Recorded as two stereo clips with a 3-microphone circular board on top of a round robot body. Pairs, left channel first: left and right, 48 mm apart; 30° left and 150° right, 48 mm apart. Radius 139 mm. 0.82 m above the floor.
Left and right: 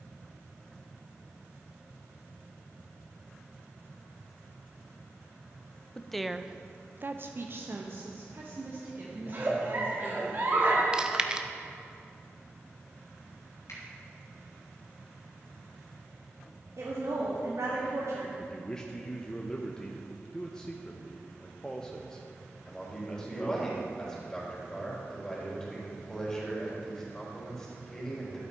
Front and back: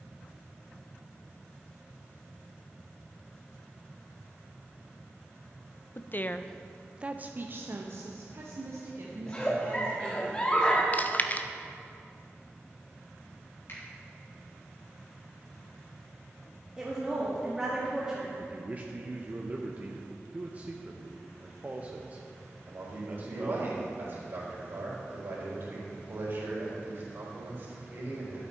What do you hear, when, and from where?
6.0 s a woman speaking: 15° left, 0.7 m; by 10.3 s 130° right, 2.5 m
9.3 s a giggle: 40° right, 1.4 m
10.9 s chewing: 20° right, 0.7 m
13.7 s a finger snap: 65° left, 3 m
16.8 s a woman speaking: 70° right, 1.7 m
18.4 s a man speaking: 160° left, 0.9 m
22.7 s a man speaking: 175° left, 4 m